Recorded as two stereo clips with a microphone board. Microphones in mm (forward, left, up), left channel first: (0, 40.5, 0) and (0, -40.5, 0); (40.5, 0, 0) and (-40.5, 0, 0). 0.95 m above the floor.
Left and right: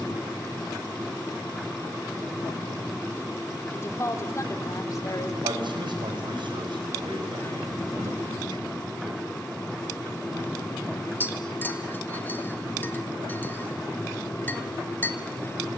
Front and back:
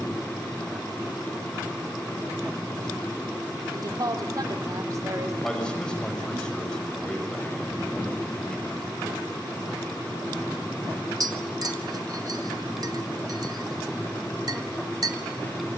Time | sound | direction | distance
3.7 | a woman speaking | 145° left | 2.5 m
5.4 | a man speaking | 80° right | 6 m
11.2 | tapping | 150° left | 1.6 m